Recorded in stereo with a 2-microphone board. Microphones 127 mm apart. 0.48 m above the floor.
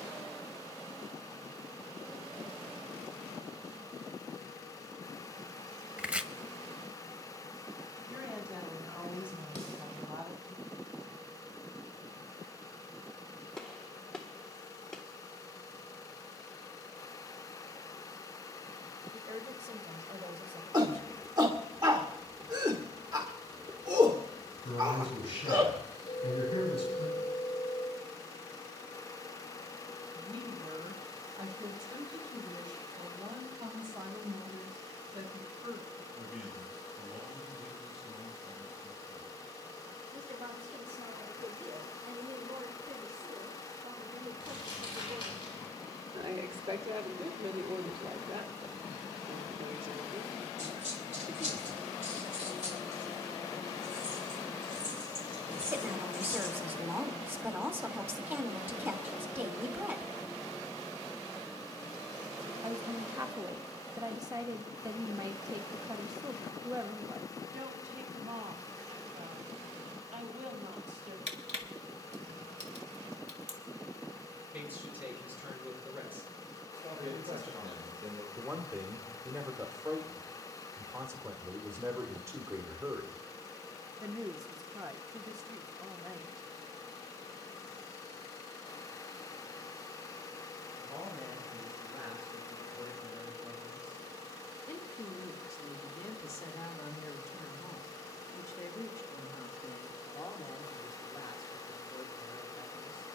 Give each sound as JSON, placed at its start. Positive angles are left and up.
{"t": 6.0, "sound": "chopping", "side_deg": -10, "distance_m": 0.6}
{"t": 8.1, "sound": "a woman speaking", "side_deg": -10, "distance_m": 4.0}
{"t": 9.6, "sound": "a snare drum", "side_deg": 55, "distance_m": 2.0}
{"t": 13.6, "sound": "a gunshot", "side_deg": 5, "distance_m": 1.5}
{"t": 19.1, "sound": "a woman speaking", "side_deg": -55, "distance_m": 2.0}
{"t": 20.7, "sound": "a shout", "side_deg": -35, "distance_m": 1.6}
{"t": 24.6, "sound": "a man speaking", "side_deg": 45, "distance_m": 8.5}
{"t": 26.1, "sound": "a phone ringing", "side_deg": 35, "distance_m": 6.5}
{"t": 30.1, "sound": "a woman speaking", "side_deg": -40, "distance_m": 4.5}
{"t": 36.1, "sound": "a man speaking", "side_deg": -5, "distance_m": 5.5}
{"t": 40.1, "sound": "a woman speaking", "side_deg": -65, "distance_m": 3.5}
{"t": 44.4, "sound": "crumpling", "side_deg": 40, "distance_m": 10.0}
{"t": 46.1, "sound": "a woman speaking", "side_deg": -45, "distance_m": 1.8}
{"t": 50.6, "sound": "a dropped coin", "side_deg": -70, "distance_m": 5.0}
{"t": 55.7, "sound": "a woman speaking", "side_deg": -15, "distance_m": 1.4}
{"t": 62.6, "sound": "a woman speaking", "side_deg": -30, "distance_m": 0.8}
{"t": 67.5, "sound": "a woman speaking", "side_deg": -75, "distance_m": 4.5}
{"t": 71.3, "sound": "crushing", "side_deg": -60, "distance_m": 1.4}
{"t": 74.5, "sound": "a man speaking", "side_deg": -15, "distance_m": 6.5}
{"t": 77.0, "sound": "a man speaking", "side_deg": -70, "distance_m": 5.0}
{"t": 78.4, "sound": "a man speaking", "side_deg": -25, "distance_m": 1.6}
{"t": 84.0, "sound": "a woman speaking", "side_deg": -25, "distance_m": 0.9}
{"t": 90.8, "sound": "a man speaking", "side_deg": -10, "distance_m": 8.0}
{"t": 94.7, "sound": "a woman speaking", "side_deg": 25, "distance_m": 1.3}
{"t": 100.0, "sound": "a man speaking", "side_deg": 30, "distance_m": 1.5}